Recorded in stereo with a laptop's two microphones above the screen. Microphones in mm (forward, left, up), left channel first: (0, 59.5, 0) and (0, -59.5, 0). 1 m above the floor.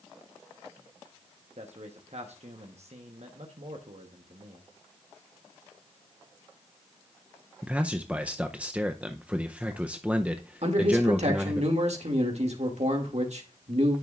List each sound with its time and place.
1.6 s a man speaking: 65° right (ahead or behind), 1.0 m
7.6 s a man speaking: 10° right (ahead or behind), 0.5 m
10.6 s a man speaking: 65° right (ahead or behind), 2.0 m